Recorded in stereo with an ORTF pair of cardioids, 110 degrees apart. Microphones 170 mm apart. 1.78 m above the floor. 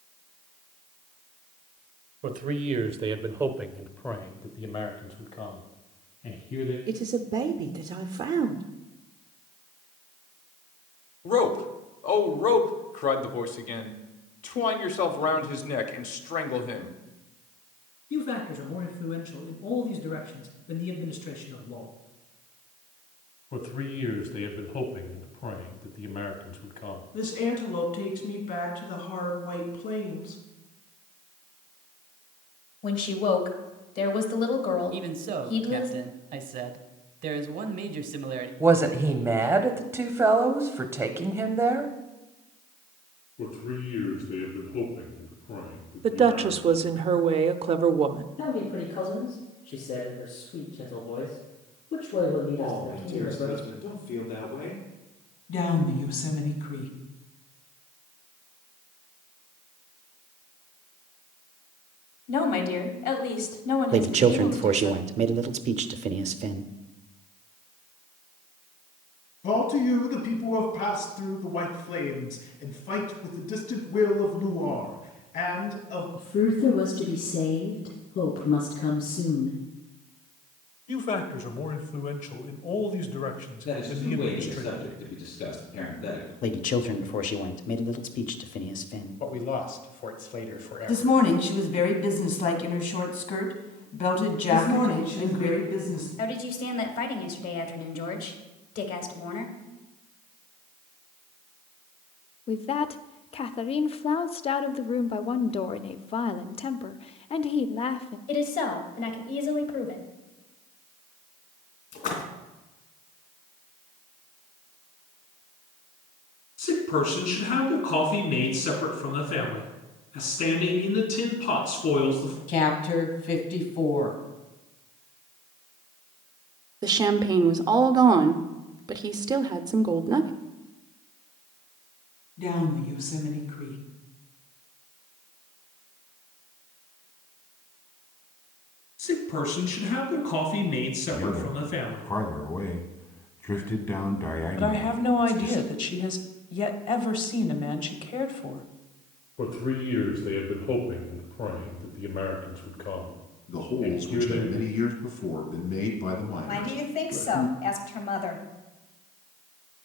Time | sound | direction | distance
2.2 | a man speaking | 60° right | 0.9 m
6.9 | a man speaking | 45° right | 0.6 m
11.2 | a man speaking | 55° left | 1.0 m
18.1 | a man speaking | 65° left | 3 m
23.5 | a man speaking | 50° left | 1.4 m
27.1 | a woman speaking | 65° left | 3 m
32.8 | a woman speaking | 60° left | 1.7 m
34.9 | a man speaking | 60° right | 1.1 m
38.6 | a woman speaking | 20° right | 0.7 m
43.4 | a man speaking | 65° left | 4 m
46.0 | a woman speaking | 40° right | 0.6 m
48.4 | a man speaking | 65° left | 4 m
52.6 | a man speaking | 70° left | 4.5 m
55.5 | a woman speaking | 70° left | 2.5 m
62.3 | a woman speaking | 70° left | 1.3 m
63.9 | a man speaking | 45° right | 0.7 m
69.4 | a man speaking | 60° left | 2.5 m
76.2 | a woman speaking | 65° left | 3 m
80.9 | a man speaking | 55° left | 1.3 m
83.7 | a man speaking | 65° left | 4 m
86.4 | a man speaking | 55° left | 0.9 m
89.2 | a man speaking | 55° left | 1.2 m
90.9 | a woman speaking | 60° left | 1.9 m
94.5 | a woman speaking | 55° left | 1.8 m
96.2 | a woman speaking | 65° left | 1.6 m
102.5 | a woman speaking | 35° left | 0.6 m
108.3 | a woman speaking | 65° left | 1.6 m
111.9 | a splash | 70° left | 3.5 m
116.6 | a man speaking | 70° left | 3.5 m
122.5 | a woman speaking | 60° left | 1.7 m
126.8 | a woman speaking | 25° right | 0.6 m
132.4 | a woman speaking | 65° left | 3 m
139.0 | a man speaking | 55° left | 2 m
141.1 | a man speaking | 25° left | 1.0 m
144.6 | a woman speaking | 50° left | 1.4 m
149.4 | a man speaking | 65° left | 1.5 m
153.5 | a man speaking | 60° left | 2.5 m
156.5 | a woman speaking | 65° left | 2.0 m